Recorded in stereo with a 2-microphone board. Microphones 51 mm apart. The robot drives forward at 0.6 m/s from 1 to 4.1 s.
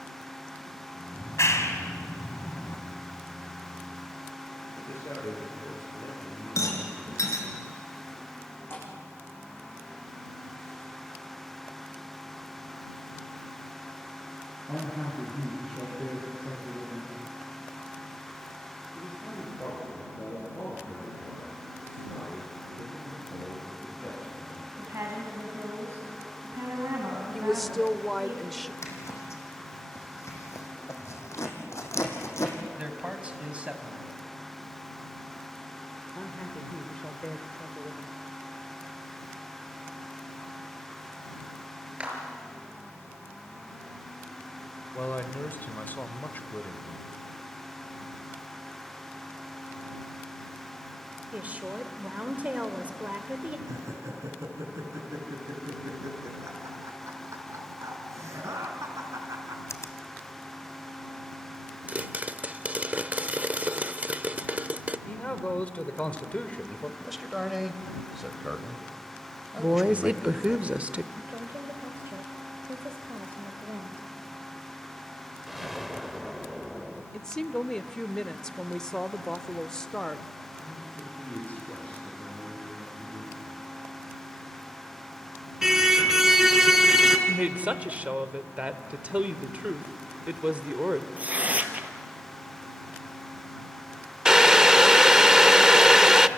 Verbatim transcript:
He was still wide and sh Their parts inseparable. Unhappy he who shall bear the trouble with him. While I nursed him, I saw much good in him. His short, round tail was black at the end. He now goes to the Constitution. But Mister Darnay, said Gardner. Boys, it behooves us to... It seemed only a few minutes when we saw the buffalo start. He made such a show of it that, to tell you the truth, it was the origin.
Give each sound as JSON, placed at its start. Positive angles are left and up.
{"t": 1.1, "sound": "a clap", "side_deg": 70, "distance_m": 2.5}
{"t": 4.6, "sound": "a man speaking", "side_deg": 60, "distance_m": 7.5}
{"t": 6.6, "sound": "a rattle", "side_deg": 75, "distance_m": 5.0}
{"t": 8.7, "sound": "a thud", "side_deg": 45, "distance_m": 8.5}
{"t": 14.7, "sound": "a man speaking", "side_deg": 15, "distance_m": 7.0}
{"t": 18.9, "sound": "a man speaking", "side_deg": 35, "distance_m": 6.5}
{"t": 24.8, "sound": "a woman speaking", "side_deg": -60, "distance_m": 3.5}
{"t": 27.3, "sound": "a woman speaking", "side_deg": 5, "distance_m": 1.0}
{"t": 28.8, "sound": "a zipper", "side_deg": 60, "distance_m": 3.5}
{"t": 32.8, "sound": "a man speaking", "side_deg": -20, "distance_m": 2.5}
{"t": 36.1, "sound": "a man speaking", "side_deg": 20, "distance_m": 1.4}
{"t": 42.0, "sound": "a clap", "side_deg": -20, "distance_m": 5.5}
{"t": 44.9, "sound": "a man speaking", "side_deg": 40, "distance_m": 1.5}
{"t": 51.3, "sound": "a woman speaking", "side_deg": -25, "distance_m": 1.5}
{"t": 53.7, "sound": "laughter", "side_deg": -75, "distance_m": 4.5}
{"t": 59.7, "sound": "a finger snap", "side_deg": 70, "distance_m": 1.8}
{"t": 61.9, "sound": "a pop", "side_deg": -30, "distance_m": 0.7}
{"t": 65.1, "sound": "a man speaking", "side_deg": 25, "distance_m": 1.4}
{"t": 67.0, "sound": "a man speaking", "side_deg": -5, "distance_m": 2.0}
{"t": 69.6, "sound": "a woman speaking", "side_deg": -25, "distance_m": 0.9}
{"t": 71.2, "sound": "a woman speaking", "side_deg": -50, "distance_m": 1.7}
{"t": 75.5, "sound": "an explosion", "side_deg": -5, "distance_m": 1.3}
{"t": 77.1, "sound": "a woman speaking", "side_deg": 15, "distance_m": 0.8}
{"t": 80.6, "sound": "a man speaking", "side_deg": 30, "distance_m": 8.0}
{"t": 85.6, "sound": "a car horn", "side_deg": -10, "distance_m": 2.5}
{"t": 87.3, "sound": "a woman speaking", "side_deg": -25, "distance_m": 1.2}
{"t": 91.2, "sound": "tearing paper", "side_deg": -30, "distance_m": 1.9}
{"t": 94.2, "sound": "boiling", "side_deg": -10, "distance_m": 0.8}